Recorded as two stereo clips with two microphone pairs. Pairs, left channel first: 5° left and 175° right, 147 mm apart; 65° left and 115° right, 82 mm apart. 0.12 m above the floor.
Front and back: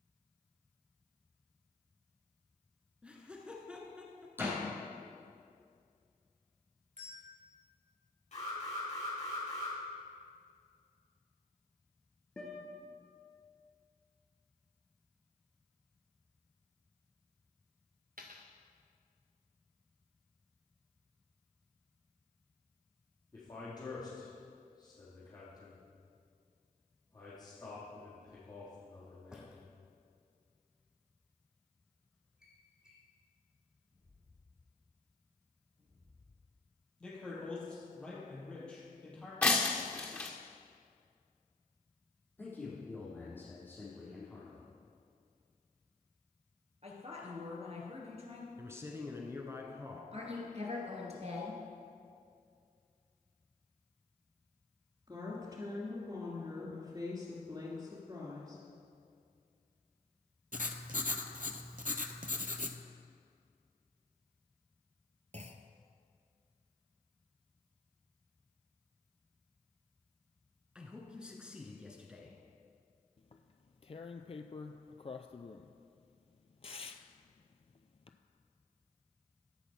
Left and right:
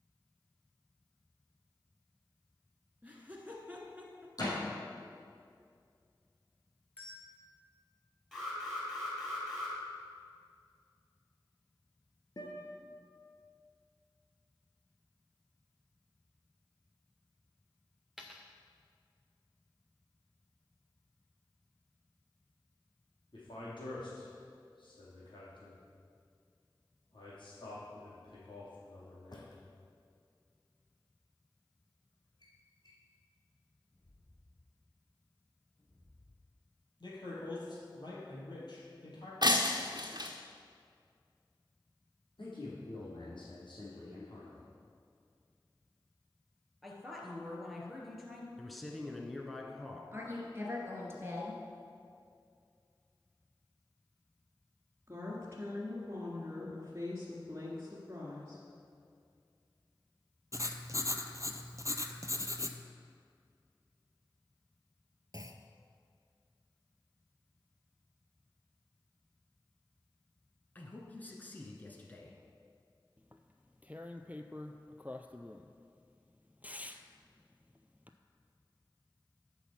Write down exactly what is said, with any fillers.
If I durst, said the captain, I'd stop and pick off another whale. Nick heard oaths right and rich, entirely. Thank you, the old man said simply and heartily. I thought you were when I heard you trying. They were sitting in a nearby car. Aren't you ever going to bed? Garth turned upon her a face of blank surprise. I hope you succeeded yesterday. Tearing paper across the room.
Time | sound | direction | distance
3.0 | laughter | 105° right | 1.1 m
4.4 | a door slam | 110° left | 3.5 m
7.0 | a bell | 145° left | 3 m
8.3 | an alarm | 20° right | 4 m
12.4 | a guitar | 85° left | 1.9 m
18.2 | a dropped coin | 160° left | 1.3 m
23.3 | a man speaking | 65° left | 4 m
29.3 | a drawer | 100° left | 1.9 m
33.9 | footsteps | 150° left | 3.5 m
37.0 | a man speaking | 85° left | 3.5 m
39.4 | breaking glass | 75° right | 1.3 m
42.4 | a man speaking | 80° left | 4 m
46.8 | a woman speaking | 160° left | 2 m
48.6 | a man speaking | 155° left | 1.1 m
50.1 | a woman speaking | 160° right | 1.9 m
55.1 | a woman speaking | 135° right | 1.9 m
60.5 | writing | 160° right | 0.6 m
65.3 | a clunk | 145° right | 0.6 m
70.8 | a man speaking | 105° left | 1.4 m
73.2 | tearing paper | 40° right | 0.5 m